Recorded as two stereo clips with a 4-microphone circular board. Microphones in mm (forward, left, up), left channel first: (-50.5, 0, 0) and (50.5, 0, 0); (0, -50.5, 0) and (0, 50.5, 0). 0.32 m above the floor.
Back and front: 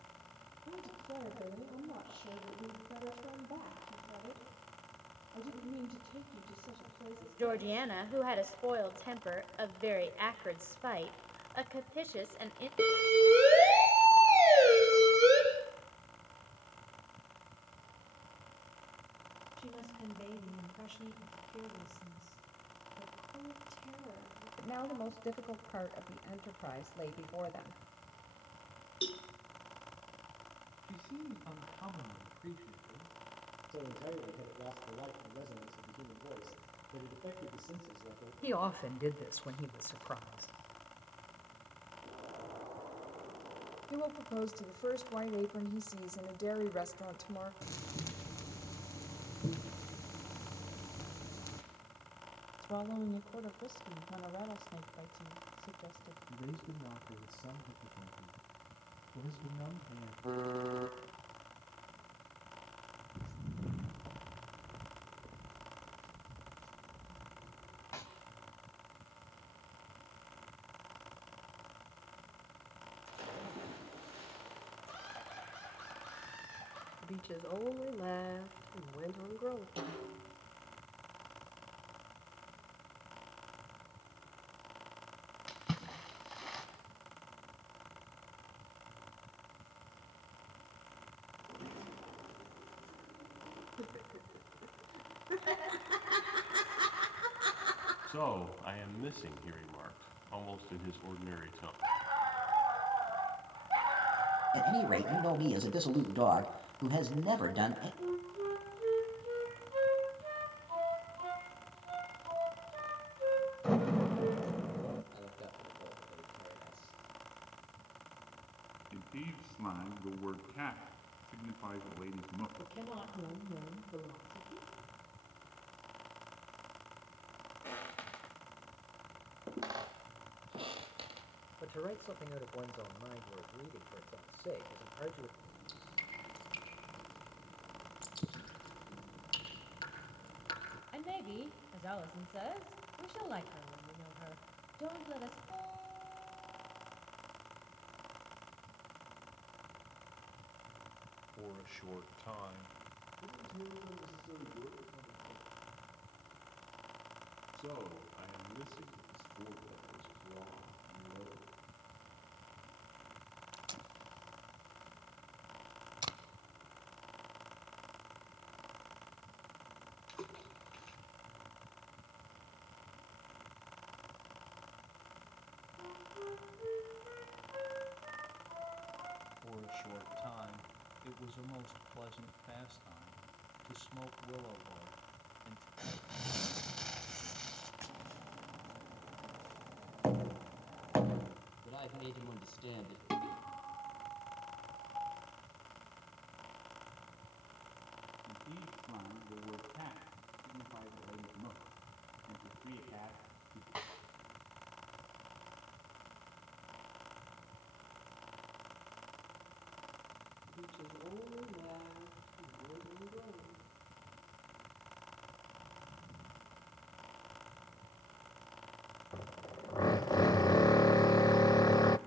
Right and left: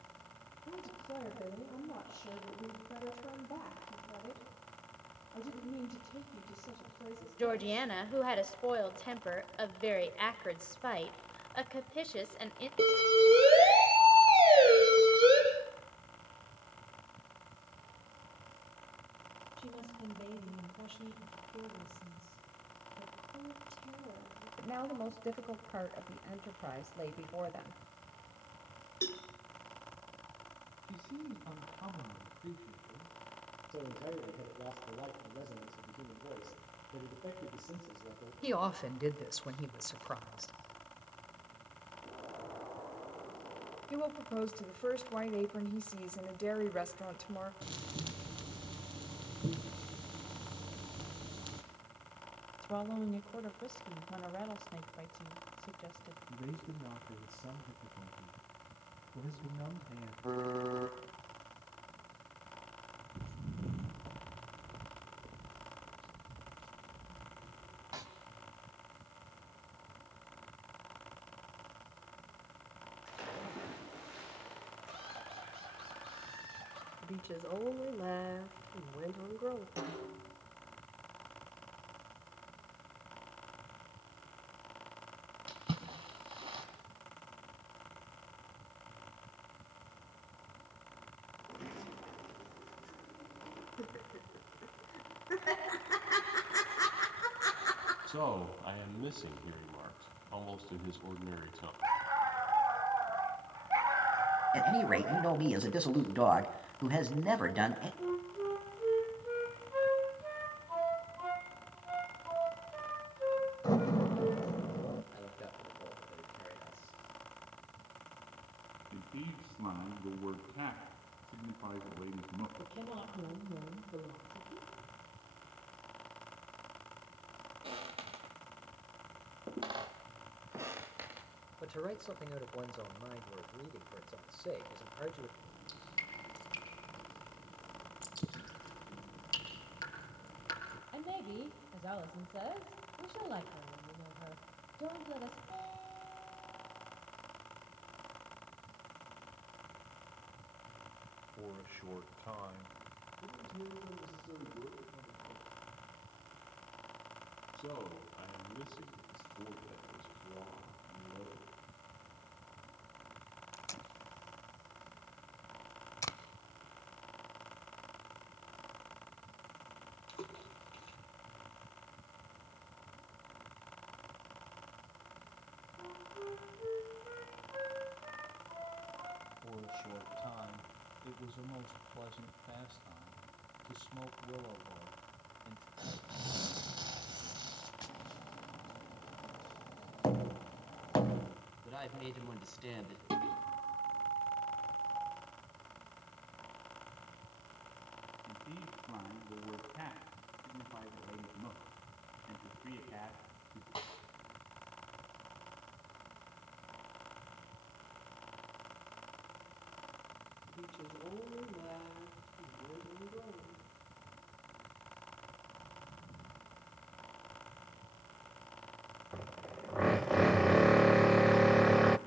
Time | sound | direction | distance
0.7 | a woman speaking | 30° right | 9.5 m
7.4 | a woman speaking | 25° right | 1.2 m
12.8 | a siren | 75° left | 6.5 m
19.6 | a woman speaking | 90° left | 6 m
24.6 | a woman speaking | 135° left | 1.4 m
29.0 | a cowbell | 155° right | 1.3 m
30.9 | a man speaking | 75° left | 2.5 m
33.7 | a man speaking | 45° left | 6.5 m
38.4 | a woman speaking | 170° right | 1.3 m
42.0 | an explosion | 20° left | 8.5 m
43.9 | a woman speaking | 165° right | 1.5 m
47.6 | a thud | 125° left | 3 m
52.6 | a woman speaking | 170° right | 1.3 m
56.3 | a man speaking | 145° left | 1.7 m
60.2 | typing on a keyboard | 40° left | 3 m
63.1 | footsteps | 95° left | 0.9 m
67.9 | a snare drum | 130° left | 2.0 m
73.0 | a splash | 10° left | 9.5 m
74.9 | laughter | 80° left | 8 m
77.0 | a woman speaking | 125° left | 1.2 m
79.8 | a snare drum | 30° left | 9 m
85.5 | a splash | 90° left | 2.5 m
91.4 | a sliding door | 5° left | 7 m
93.8 | laughter | 35° right | 5 m
98.1 | a man speaking | 110° left | 2.5 m
101.8 | a dog barking | 40° left | 1.2 m
104.5 | a man speaking | 15° left | 2.5 m
108.0 | a flute | 15° left | 4.5 m
113.6 | a door slam | 95° right | 1.1 m
115.1 | a man speaking | 25° right | 7 m
118.9 | a man speaking | 95° left | 3 m
122.6 | a woman speaking | 85° left | 8 m
127.6 | footsteps | 115° left | 2.5 m
131.6 | a man speaking | 160° left | 1.1 m
135.4 | dripping | 140° right | 3.5 m
140.9 | a woman speaking | 85° left | 1.3 m
145.5 | a guitar | 75° left | 6.5 m
151.4 | a man speaking | 95° left | 1.3 m
153.2 | a man speaking | 45° left | 8.5 m
157.6 | a man speaking | 45° right | 4.5 m
159.1 | a man speaking | 10° left | 7 m
163.5 | tape being pulled | 35° right | 0.6 m
170.1 | a splash | 95° right | 3 m
175.8 | a flute | 45° left | 6.5 m
179.4 | a man speaking | 95° left | 1.6 m
185.8 | tearing paper | 100° left | 1.5 m
187.8 | tapping | 55° right | 2 m
191.6 | a woman speaking | 175° left | 3 m
193.1 | a guitar | 90° left | 3.5 m
198.3 | a man speaking | 20° left | 2.5 m
203.8 | a snare drum | 75° right | 3 m
210.5 | a woman speaking | 5° left | 7 m
215.6 | footsteps | 120° right | 2 m
219.1 | a drill | straight behind | 0.5 m